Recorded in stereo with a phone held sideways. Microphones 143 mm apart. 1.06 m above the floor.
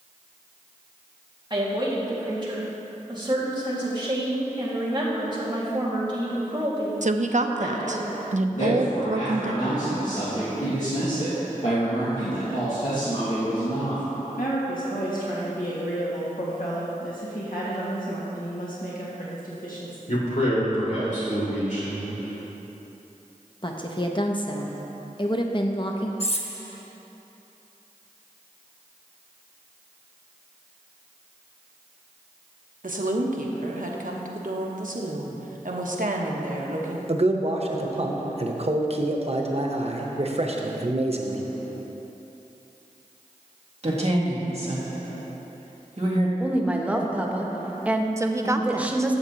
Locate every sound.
1.5 s a woman speaking: 30° right (ahead or behind), 1.9 m
7.0 s a woman speaking: 55° right (ahead or behind), 0.6 m
8.5 s a woman speaking: 60° left (ahead or behind), 1.9 m
14.4 s a woman speaking: 75° left (ahead or behind), 1.7 m
20.1 s a man speaking: 60° left (ahead or behind), 3 m
23.6 s a woman speaking: 35° left (ahead or behind), 0.6 m
26.2 s cutlery clinking: 45° left (ahead or behind), 0.8 m
32.8 s a woman speaking: 70° right (ahead or behind), 1.0 m
37.1 s a man speaking: 45° right (ahead or behind), 0.9 m
43.8 s a woman speaking: 45° right (ahead or behind), 2.0 m
46.4 s a woman speaking: 10° right (ahead or behind), 0.8 m
48.2 s a woman speaking: 20° right (ahead or behind), 0.6 m